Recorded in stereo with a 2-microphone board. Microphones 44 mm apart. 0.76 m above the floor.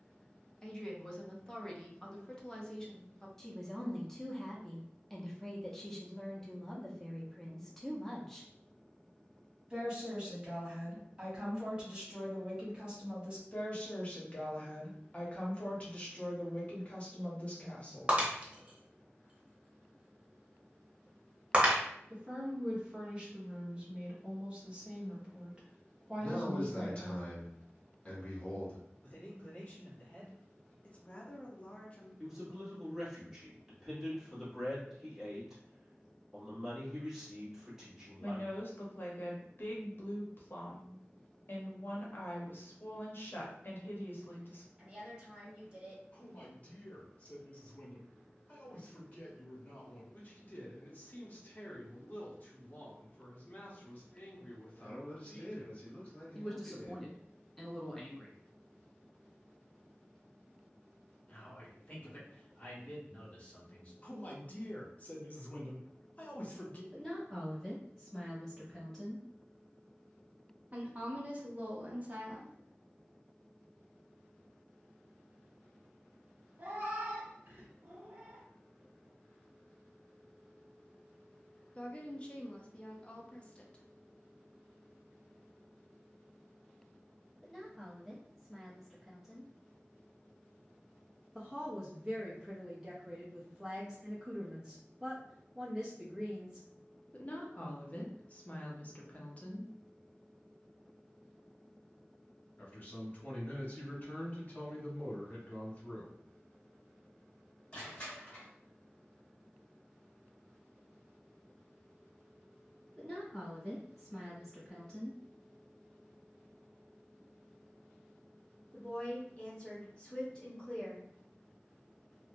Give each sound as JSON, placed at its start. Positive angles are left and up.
{"t": 0.6, "sound": "a woman speaking", "side_deg": 15, "distance_m": 0.6}
{"t": 3.4, "sound": "a woman speaking", "side_deg": 5, "distance_m": 0.7}
{"t": 9.7, "sound": "a woman speaking", "side_deg": -20, "distance_m": 1.7}
{"t": 13.5, "sound": "a woman speaking", "side_deg": 30, "distance_m": 1.0}
{"t": 18.1, "sound": "breaking glass", "side_deg": -25, "distance_m": 0.7}
{"t": 22.1, "sound": "a woman speaking", "side_deg": -25, "distance_m": 1.0}
{"t": 26.2, "sound": "a man speaking", "side_deg": 25, "distance_m": 1.2}
{"t": 29.0, "sound": "a man speaking", "side_deg": 30, "distance_m": 1.4}
{"t": 30.8, "sound": "a woman speaking", "side_deg": 25, "distance_m": 0.6}
{"t": 32.2, "sound": "a man speaking", "side_deg": -10, "distance_m": 1.4}
{"t": 38.2, "sound": "a woman speaking", "side_deg": 50, "distance_m": 0.8}
{"t": 44.8, "sound": "a woman speaking", "side_deg": -20, "distance_m": 1.5}
{"t": 46.1, "sound": "a man speaking", "side_deg": 30, "distance_m": 1.2}
{"t": 50.1, "sound": "a man speaking", "side_deg": 40, "distance_m": 0.8}
{"t": 54.8, "sound": "a man speaking", "side_deg": 35, "distance_m": 1.6}
{"t": 56.4, "sound": "a man speaking", "side_deg": 5, "distance_m": 0.5}
{"t": 61.3, "sound": "a man speaking", "side_deg": 30, "distance_m": 1.2}
{"t": 64.0, "sound": "a man speaking", "side_deg": 30, "distance_m": 0.7}
{"t": 66.9, "sound": "a woman speaking", "side_deg": 10, "distance_m": 1.5}
{"t": 70.7, "sound": "a woman speaking", "side_deg": -35, "distance_m": 0.8}
{"t": 76.6, "sound": "a cat meowing", "side_deg": -45, "distance_m": 0.8}
{"t": 81.8, "sound": "a woman speaking", "side_deg": 25, "distance_m": 0.5}
{"t": 87.4, "sound": "a woman speaking", "side_deg": -5, "distance_m": 0.7}
{"t": 91.3, "sound": "a woman speaking", "side_deg": -15, "distance_m": 0.8}
{"t": 97.1, "sound": "a woman speaking", "side_deg": 30, "distance_m": 0.6}
{"t": 102.6, "sound": "a man speaking", "side_deg": 40, "distance_m": 1.6}
{"t": 107.7, "sound": "crushing", "side_deg": 25, "distance_m": 1.3}
{"t": 113.0, "sound": "a woman speaking", "side_deg": 10, "distance_m": 1.6}
{"t": 118.7, "sound": "a woman speaking", "side_deg": 25, "distance_m": 1.2}